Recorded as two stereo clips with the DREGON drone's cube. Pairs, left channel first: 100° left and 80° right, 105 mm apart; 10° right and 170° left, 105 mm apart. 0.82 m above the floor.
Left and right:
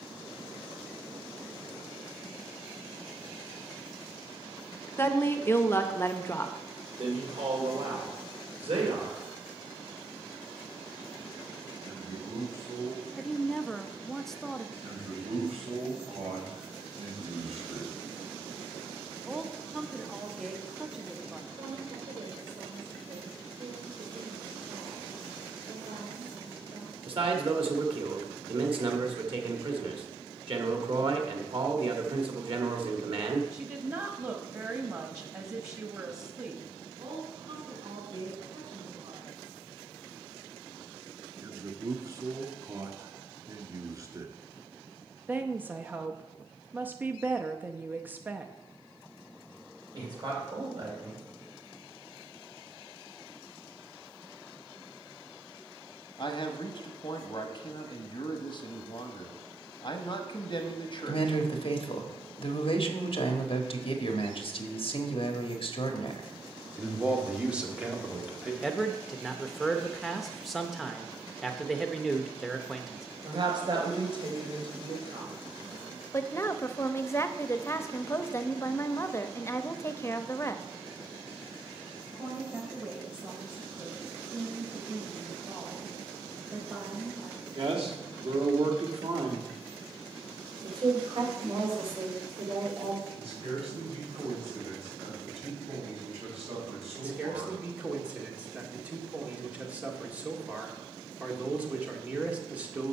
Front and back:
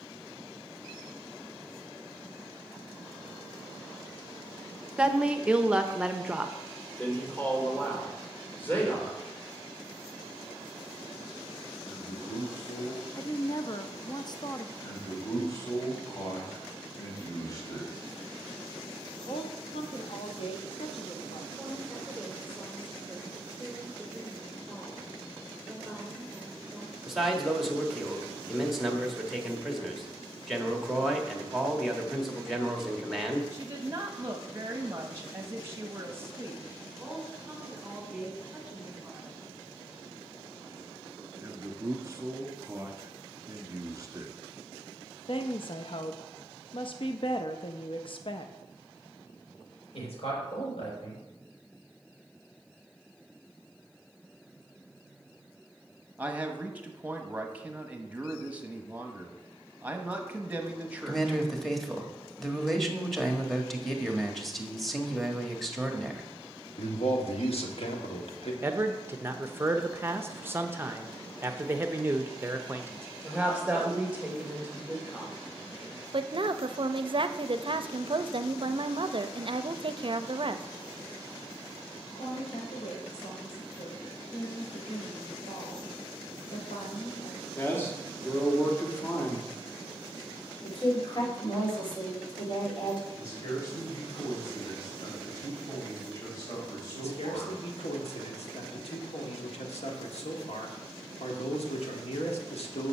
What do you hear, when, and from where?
5.0 s a woman speaking: 105° left, 0.7 m
7.0 s a man speaking: 85° right, 3.5 m
11.8 s a man speaking: 20° right, 3 m
13.2 s a woman speaking: 20° left, 0.6 m
14.8 s a man speaking: 65° right, 4 m
19.3 s a woman speaking: 5° left, 1.2 m
21.5 s a woman speaking: 110° right, 4 m
27.1 s a man speaking: 105° right, 1.5 m
33.5 s a woman speaking: 130° right, 1.1 m
37.0 s a woman speaking: 110° right, 3.5 m
41.4 s a man speaking: 130° right, 1.5 m
45.3 s a woman speaking: 10° right, 0.6 m
49.9 s a man speaking: 35° right, 5 m
56.2 s a man speaking: 100° left, 1.1 m
61.1 s a man speaking: 80° left, 1.4 m
66.8 s a man speaking: straight ahead, 1.7 m
68.6 s a man speaking: 170° right, 0.6 m
73.2 s a woman speaking: 115° right, 3.5 m
76.1 s a woman speaking: 155° left, 0.5 m
82.2 s a woman speaking: 5° right, 3.5 m
87.5 s a man speaking: 75° right, 2.5 m
90.6 s a woman speaking: 45° right, 3 m
93.1 s a man speaking: 55° right, 4.5 m
96.9 s a man speaking: 5° right, 1.7 m